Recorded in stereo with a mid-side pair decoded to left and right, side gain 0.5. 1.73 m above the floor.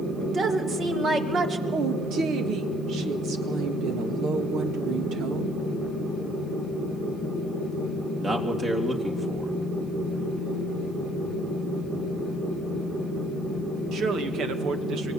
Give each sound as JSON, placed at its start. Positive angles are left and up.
{"t": 0.2, "sound": "a woman speaking", "azimuth_deg": -45, "distance_m": 2.5}
{"t": 1.7, "sound": "a woman speaking", "azimuth_deg": -70, "distance_m": 2.0}
{"t": 8.2, "sound": "a man speaking", "azimuth_deg": -35, "distance_m": 3.5}
{"t": 13.9, "sound": "a man speaking", "azimuth_deg": -65, "distance_m": 2.0}